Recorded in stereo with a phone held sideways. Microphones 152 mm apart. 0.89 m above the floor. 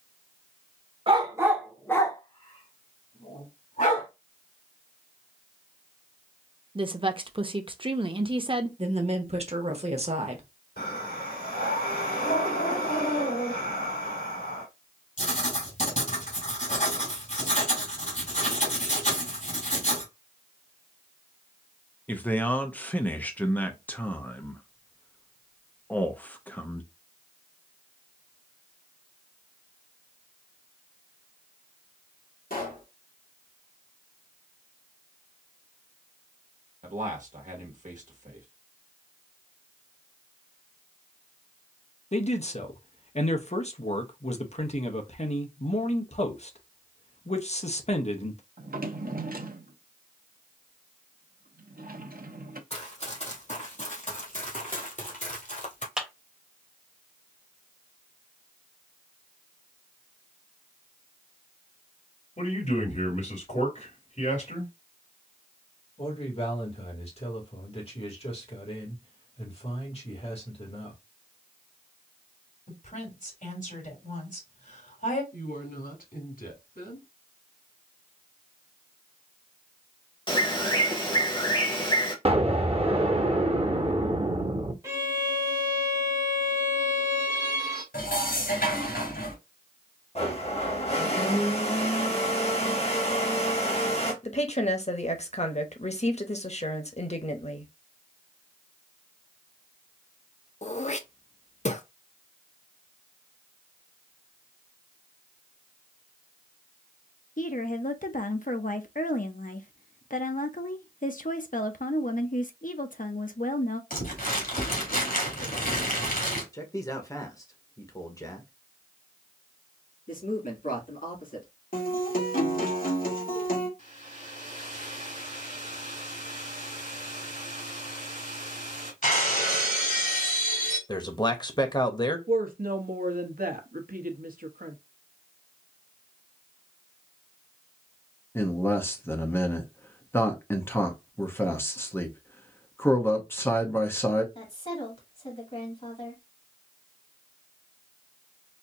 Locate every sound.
1.1 s a dog barking: 35° right (ahead or behind), 1.0 m; by 4.1 s 60° left (ahead or behind), 2.5 m
6.8 s a woman speaking: 35° right (ahead or behind), 0.7 m
8.8 s a woman speaking: 45° right (ahead or behind), 1.0 m
10.8 s breathing: 80° left, 2.5 m
15.2 s writing: 55° left (ahead or behind), 3 m
22.1 s a man speaking: 10° left (ahead or behind), 0.6 m
32.5 s a pop: 70° left (ahead or behind), 1.8 m
36.8 s a man speaking: 55° right (ahead or behind), 1.4 m
42.1 s a man speaking: 45° left (ahead or behind), 0.8 m
48.6 s a drawer: 70° right (ahead or behind), 0.6 m
52.7 s running footsteps: 45° left (ahead or behind), 2 m; by 55.9 s 55° left (ahead or behind), 1.5 m
56.0 s a clap: 5° right (ahead or behind), 1.0 m
62.4 s a man speaking: 55° left (ahead or behind), 3 m
66.0 s a man speaking: 40° left (ahead or behind), 1.8 m
72.7 s a woman speaking: 60° left (ahead or behind), 3 m
75.3 s a woman speaking: 75° left (ahead or behind), 2.5 m
80.3 s a bird: 35° left (ahead or behind), 1.1 m
82.2 s an explosion: 40° right (ahead or behind), 0.8 m
84.8 s a violin: 20° right (ahead or behind), 1.2 m
87.9 s dishes clattering: 85° left, 2.5 m
90.2 s a blender: 40° left (ahead or behind), 1.1 m
94.2 s a woman speaking: 45° left (ahead or behind), 0.8 m
100.6 s throat clearing: 50° left (ahead or behind), 0.6 m
107.4 s a woman speaking: 60° left (ahead or behind), 0.6 m
113.9 s crumpling: 70° left (ahead or behind), 1.6 m
116.5 s a man speaking: 20° left (ahead or behind), 1.0 m
120.1 s a woman speaking: 65° left (ahead or behind), 2.5 m
121.7 s a guitar: 70° left (ahead or behind), 1.9 m
123.8 s a hair dryer: 55° right (ahead or behind), 1.3 m
129.0 s breaking glass: 65° left (ahead or behind), 1.3 m
130.9 s a man speaking: 30° left (ahead or behind), 0.7 m
132.3 s a woman speaking: 70° right (ahead or behind), 0.9 m
138.3 s a man speaking: 15° left (ahead or behind), 0.7 m
144.3 s a woman speaking: 45° left (ahead or behind), 2 m